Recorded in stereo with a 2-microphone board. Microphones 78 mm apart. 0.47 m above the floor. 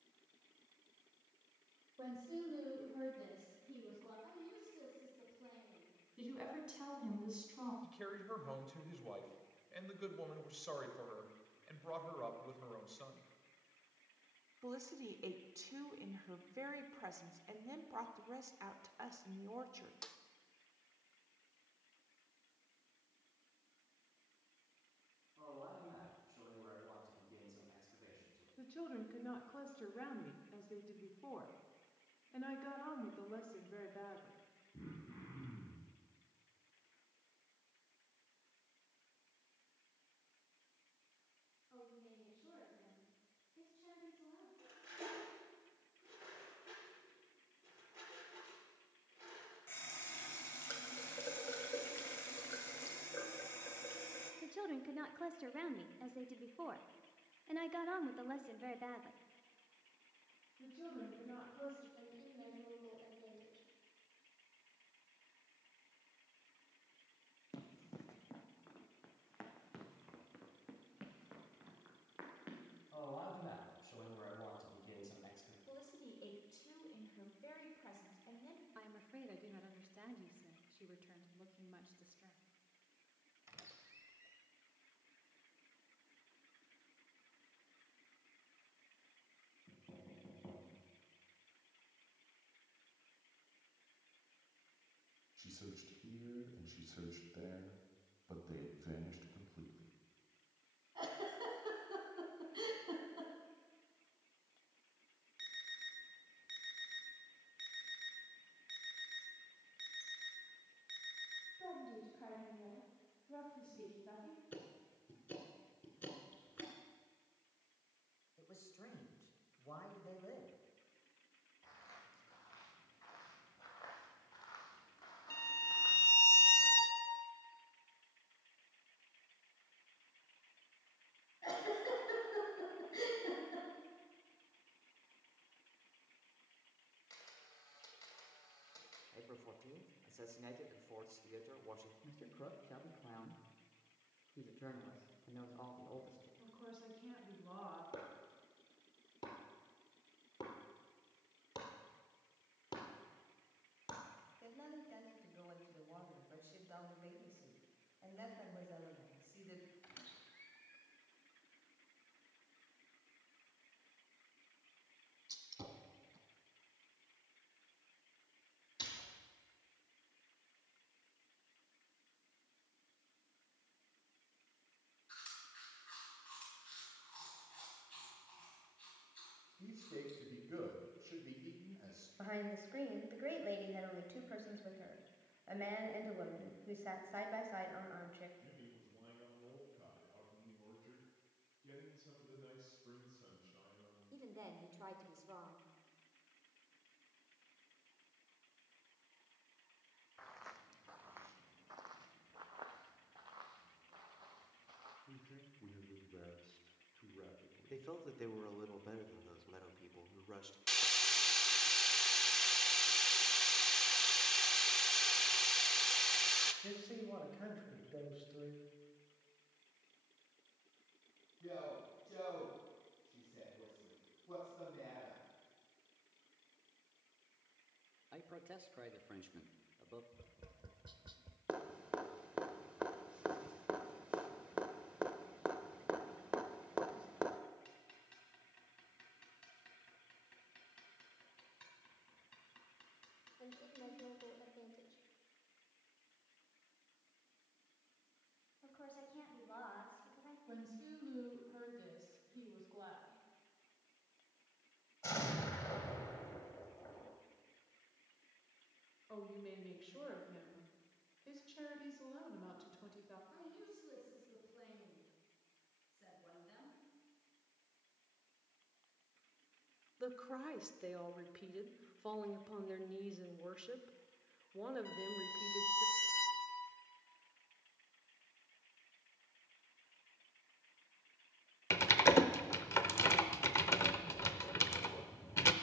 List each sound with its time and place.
2.0 s a woman speaking: 55° right (ahead or behind), 1.7 m; by 4.1 s 40° right (ahead or behind), 4 m
4.2 s a woman speaking: 65° right (ahead or behind), 4 m
6.2 s a woman speaking: 10° right (ahead or behind), 3.5 m
7.8 s a man speaking: centre (ahead or behind), 1.6 m
14.6 s a woman speaking: 40° right (ahead or behind), 0.9 m
20.0 s a snare drum: 10° left (ahead or behind), 0.7 m
25.4 s a man speaking: 45° right (ahead or behind), 4 m
28.6 s a woman speaking: 20° left (ahead or behind), 1.2 m
34.7 s throat clearing: 40° left (ahead or behind), 7 m
41.7 s a woman speaking: 15° left (ahead or behind), 4.5 m
44.6 s cutlery clinking: 40° right (ahead or behind), 6 m
49.7 s a running tap: 30° left (ahead or behind), 1.7 m
54.4 s a woman speaking: 10° right (ahead or behind), 0.7 m
60.6 s a woman speaking: 30° left (ahead or behind), 7.5 m
62.0 s a woman speaking: 70° right (ahead or behind), 4 m
67.5 s running footsteps: 50° left (ahead or behind), 1.4 m; by 72.7 s 20° right (ahead or behind), 3 m
72.9 s a man speaking: 50° left (ahead or behind), 4 m
75.7 s a woman speaking: 45° left (ahead or behind), 1.8 m
78.8 s a woman speaking: 20° right (ahead or behind), 1.0 m
83.5 s a squeak: 35° right (ahead or behind), 1.0 m
89.7 s knocking: 20° left (ahead or behind), 3.5 m
95.4 s a man speaking: 50° right (ahead or behind), 2 m
101.0 s a giggle: 75° right (ahead or behind), 2 m
105.4 s an alarm: 10° right (ahead or behind), 3 m
111.6 s a woman speaking: 10° left (ahead or behind), 3 m
114.5 s ticking: 20° left (ahead or behind), 2 m
118.4 s a man speaking: 35° left (ahead or behind), 2 m
121.6 s footsteps: 45° left (ahead or behind), 7 m; by 126.2 s 55° left (ahead or behind), 2 m
125.3 s a violin: 35° left (ahead or behind), 1.0 m
131.4 s a giggle: 50° left (ahead or behind), 4.5 m
137.1 s a camera shutter: 45° left (ahead or behind), 3 m
139.1 s a man speaking: 35° right (ahead or behind), 1.2 m
142.0 s a man speaking: 35° left (ahead or behind), 1.6 m
146.4 s a woman speaking: 10° right (ahead or behind), 5 m
147.9 s chopping: 60° left (ahead or behind), 3 m
154.4 s a woman speaking: 30° right (ahead or behind), 3 m
159.8 s a squeak: 20° left (ahead or behind), 1.9 m
165.3 s a gunshot: 50° right (ahead or behind), 1.1 m
168.8 s a splash: 70° left (ahead or behind), 2 m
175.1 s chewing: 15° left (ahead or behind), 4 m
179.6 s a man speaking: 45° right (ahead or behind), 3 m
182.2 s a woman speaking: 30° right (ahead or behind), 2 m
188.4 s a man speaking: 50° right (ahead or behind), 6 m
194.1 s a woman speaking: 40° right (ahead or behind), 1.5 m
200.2 s footsteps: 10° left (ahead or behind), 1.1 m; by 205.0 s 60° right (ahead or behind), 3 m
205.1 s a man speaking: 15° left (ahead or behind), 1.5 m
207.7 s a man speaking: 5° left (ahead or behind), 1.1 m
210.7 s frying: 5° left (ahead or behind), 0.7 m
216.6 s a man speaking: 10° right (ahead or behind), 3 m
221.4 s a man speaking: 45° left (ahead or behind), 4.5 m
228.1 s a man speaking: 20° right (ahead or behind), 0.8 m
230.1 s tapping: 70° right (ahead or behind), 0.6 m
231.5 s dripping: 15° right (ahead or behind), 0.7 m
237.7 s ticking: 15° left (ahead or behind), 2.5 m
243.4 s a woman speaking: 55° left (ahead or behind), 1.9 m
248.6 s a woman speaking: 20° left (ahead or behind), 3 m
250.5 s a woman speaking: 55° right (ahead or behind), 3 m
255.0 s an explosion: 40° left (ahead or behind), 1.7 m
259.1 s a woman speaking: centre (ahead or behind), 2.0 m
263.3 s a woman speaking: 10° left (ahead or behind), 7 m
270.0 s a woman speaking: 10° right (ahead or behind), 0.9 m
274.9 s a violin: 30° left (ahead or behind), 0.9 m
281.7 s typing on a keyboard: 35° left (ahead or behind), 0.6 m